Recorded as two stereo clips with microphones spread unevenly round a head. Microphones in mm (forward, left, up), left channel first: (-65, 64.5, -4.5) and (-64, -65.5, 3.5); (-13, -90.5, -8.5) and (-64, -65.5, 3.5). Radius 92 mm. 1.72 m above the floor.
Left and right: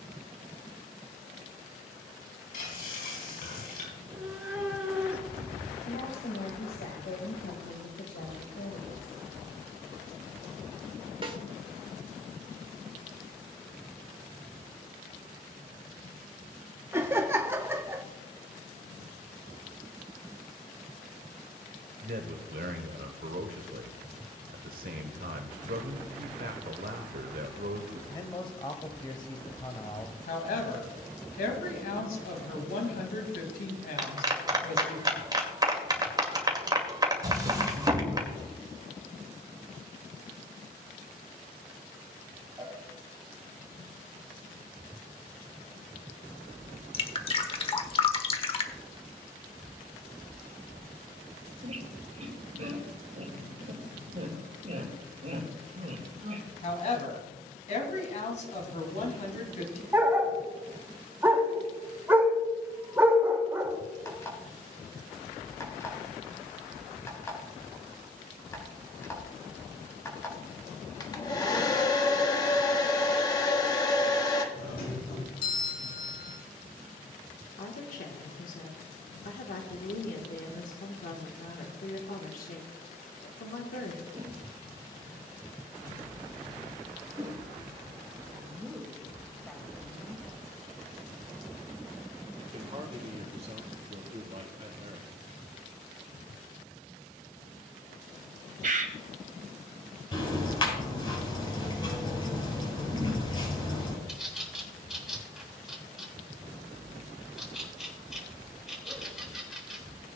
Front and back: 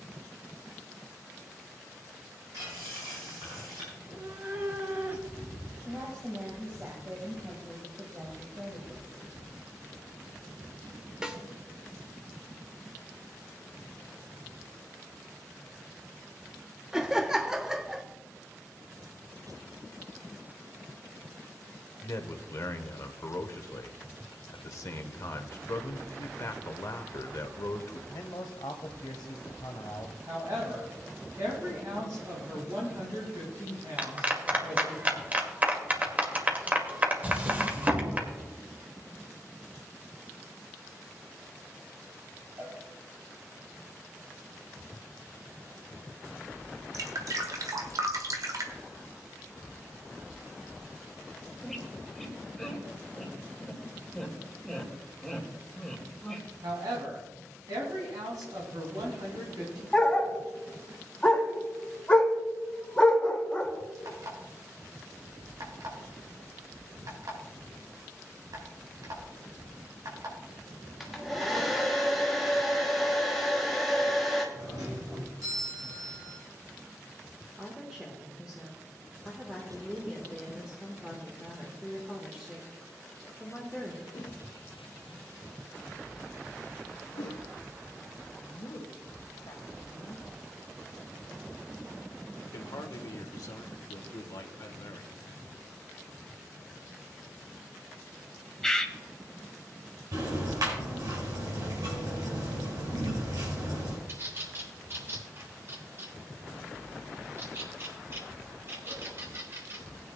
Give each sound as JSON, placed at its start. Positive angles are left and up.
{"t": 2.5, "sound": "frying", "azimuth_deg": 95, "distance_m": 5.0}
{"t": 3.9, "sound": "a cat meowing", "azimuth_deg": -165, "distance_m": 3.0}
{"t": 5.8, "sound": "a woman speaking", "azimuth_deg": 80, "distance_m": 1.8}
{"t": 11.2, "sound": "a snare drum", "azimuth_deg": -135, "distance_m": 1.7}
{"t": 16.9, "sound": "laughter", "azimuth_deg": -145, "distance_m": 0.6}
{"t": 22.0, "sound": "a man speaking", "azimuth_deg": -60, "distance_m": 1.3}
{"t": 28.1, "sound": "a man speaking", "azimuth_deg": 20, "distance_m": 0.9}
{"t": 30.3, "sound": "a woman speaking", "azimuth_deg": 85, "distance_m": 2.5}
{"t": 34.0, "sound": "a clap", "azimuth_deg": -145, "distance_m": 2.0}
{"t": 37.2, "sound": "a drawer", "azimuth_deg": -150, "distance_m": 2.0}
{"t": 42.6, "sound": "a cowbell", "azimuth_deg": -150, "distance_m": 4.0}
{"t": 46.9, "sound": "dripping", "azimuth_deg": 140, "distance_m": 1.4}
{"t": 51.6, "sound": "a squeak", "azimuth_deg": -115, "distance_m": 3.0}
{"t": 56.6, "sound": "a woman speaking", "azimuth_deg": 120, "distance_m": 3.0}
{"t": 59.9, "sound": "a dog barking", "azimuth_deg": -90, "distance_m": 1.4}
{"t": 64.0, "sound": "an alarm clock", "azimuth_deg": 160, "distance_m": 4.5}
{"t": 71.0, "sound": "a hair dryer", "azimuth_deg": 85, "distance_m": 1.2}
{"t": 74.5, "sound": "a doorbell", "azimuth_deg": 85, "distance_m": 3.0}
{"t": 77.6, "sound": "a woman speaking", "azimuth_deg": 75, "distance_m": 1.3}
{"t": 84.1, "sound": "a whoosh", "azimuth_deg": -20, "distance_m": 1.1}
{"t": 88.3, "sound": "a woman speaking", "azimuth_deg": 0, "distance_m": 1.5}
{"t": 92.4, "sound": "a man speaking", "azimuth_deg": -35, "distance_m": 1.3}
{"t": 98.6, "sound": "a bird", "azimuth_deg": -105, "distance_m": 1.6}
{"t": 100.1, "sound": "ticking", "azimuth_deg": 140, "distance_m": 6.0}
{"t": 104.1, "sound": "a bird", "azimuth_deg": -175, "distance_m": 3.0}